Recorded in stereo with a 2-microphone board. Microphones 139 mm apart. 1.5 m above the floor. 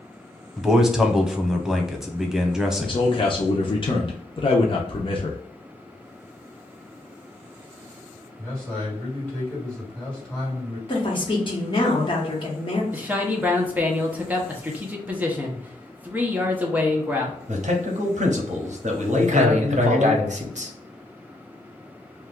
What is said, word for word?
Boys tumbled from their blankets and began dressing. Miss Oldcastle would have returned, but I would not permit her. Yes, I really take it as a pastime. But if I speak to you now about your getting married... The shiny brown spaniel took up a strategic position, three yards away and growled. The technical principles that we lay down in the following... seats.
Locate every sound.
0.6 s a man speaking: 5° right (ahead or behind), 0.6 m
2.8 s a man speaking: 40° left (ahead or behind), 0.5 m
8.4 s a man speaking: 10° left (ahead or behind), 2.0 m
10.9 s a woman speaking: 35° left (ahead or behind), 1.1 m
12.9 s a man speaking: 10° right (ahead or behind), 0.6 m
17.5 s a man speaking: 60° right (ahead or behind), 0.8 m
19.1 s a man speaking: 60° right (ahead or behind), 0.7 m